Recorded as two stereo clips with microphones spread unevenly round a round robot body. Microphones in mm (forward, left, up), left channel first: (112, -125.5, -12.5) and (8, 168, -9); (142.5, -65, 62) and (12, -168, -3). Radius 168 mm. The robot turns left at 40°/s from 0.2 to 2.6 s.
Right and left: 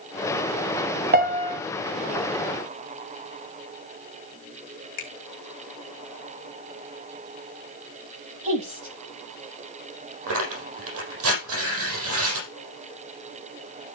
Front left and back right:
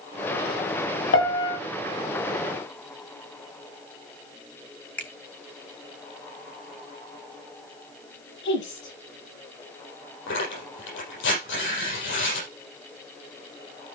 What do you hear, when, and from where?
1.1 s a piano: 50° left, 1.9 m; by 1.6 s 30° left, 1.9 m
5.0 s a finger snap: 50° right, 3 m
8.4 s a woman speaking: 40° left, 9.5 m
10.3 s tearing paper: 65° left, 6 m